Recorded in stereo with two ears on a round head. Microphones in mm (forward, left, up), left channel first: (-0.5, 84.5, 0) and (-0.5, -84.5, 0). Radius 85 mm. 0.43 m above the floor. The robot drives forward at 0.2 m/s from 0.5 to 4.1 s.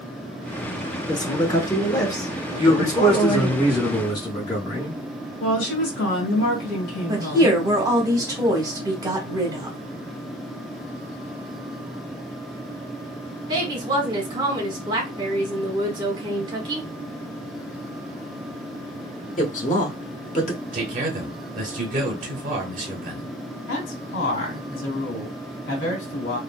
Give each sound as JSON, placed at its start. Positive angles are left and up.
{"t": 1.1, "sound": "a man speaking", "side_deg": 20, "distance_m": 0.7}
{"t": 2.6, "sound": "a man speaking", "side_deg": 25, "distance_m": 1.2}
{"t": 5.4, "sound": "a woman speaking", "side_deg": 60, "distance_m": 1.6}
{"t": 7.1, "sound": "a woman speaking", "side_deg": -20, "distance_m": 1.0}
{"t": 13.5, "sound": "a woman speaking", "side_deg": -25, "distance_m": 1.1}
{"t": 19.4, "sound": "a woman speaking", "side_deg": 40, "distance_m": 1.0}
{"t": 20.7, "sound": "a man speaking", "side_deg": -45, "distance_m": 1.3}
{"t": 23.7, "sound": "a man speaking", "side_deg": 65, "distance_m": 2.0}